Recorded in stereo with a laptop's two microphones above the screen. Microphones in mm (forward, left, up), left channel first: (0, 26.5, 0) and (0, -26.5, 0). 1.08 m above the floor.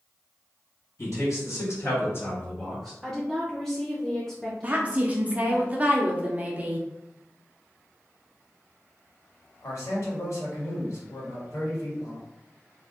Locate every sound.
1.0 s a man speaking: 55° left (ahead or behind), 1.8 m; by 2.9 s centre (ahead or behind), 0.9 m
3.0 s a woman speaking: 5° left (ahead or behind), 0.6 m
4.6 s a woman speaking: 25° right (ahead or behind), 0.5 m
9.6 s a man speaking: 60° left (ahead or behind), 1.5 m